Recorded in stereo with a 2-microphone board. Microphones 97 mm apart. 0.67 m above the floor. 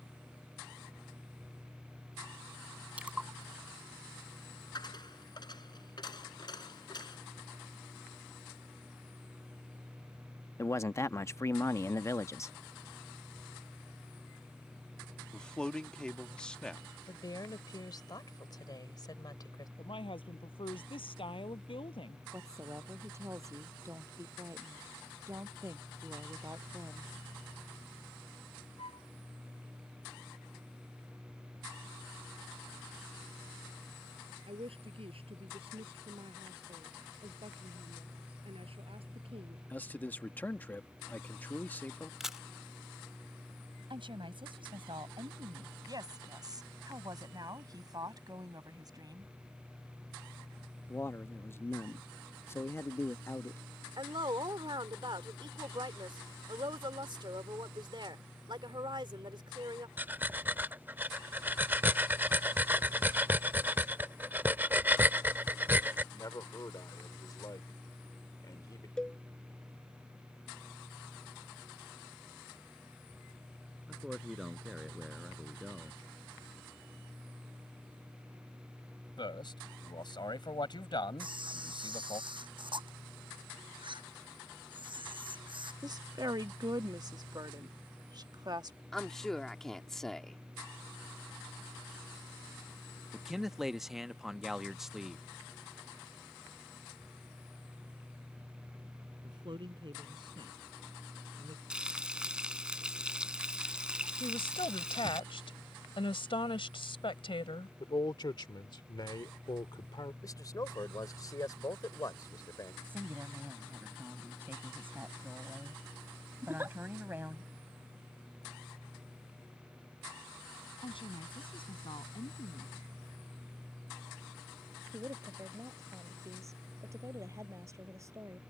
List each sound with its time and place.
3.0 s a splash: 15° right (ahead or behind)
4.8 s a dropped coin: 50° left (ahead or behind)
10.6 s a man speaking: 30° left (ahead or behind)
15.3 s a man speaking: 10° left (ahead or behind)
17.1 s a woman speaking: 45° left (ahead or behind)
19.8 s a woman speaking: 65° left (ahead or behind)
22.3 s a woman speaking: 30° right (ahead or behind)
28.8 s a flute: 80° left
34.5 s a woman speaking: 85° right
39.7 s a man speaking: 20° left (ahead or behind)
42.2 s a camera shutter: 5° right (ahead or behind)
43.9 s a woman speaking: 65° right (ahead or behind)
45.9 s a woman speaking: 45° right (ahead or behind)
50.9 s a man speaking: 25° left (ahead or behind)
54.0 s a woman speaking: 55° right (ahead or behind)
60.0 s breathing: 20° right (ahead or behind)
66.1 s a man speaking: 40° left (ahead or behind)
69.0 s a cowbell: 5° left (ahead or behind)
73.9 s a man speaking: 5° right (ahead or behind)
79.2 s a man speaking: 55° left (ahead or behind)
81.2 s a camera shutter: 60° right (ahead or behind)
85.8 s a woman speaking: 45° right (ahead or behind)
88.9 s a woman speaking: 5° left (ahead or behind)
93.1 s a man speaking: 5° right (ahead or behind)
99.2 s a man speaking: 55° right (ahead or behind)
101.7 s frying: 10° right (ahead or behind)
104.2 s a woman speaking: 70° left (ahead or behind)
107.8 s a man speaking: 55° left (ahead or behind)
110.2 s a man speaking: 40° left (ahead or behind)
112.9 s a woman speaking: 20° right (ahead or behind)
116.4 s a giggle: 25° right (ahead or behind)
120.8 s a woman speaking: 65° left (ahead or behind)
124.9 s a woman speaking: 30° right (ahead or behind)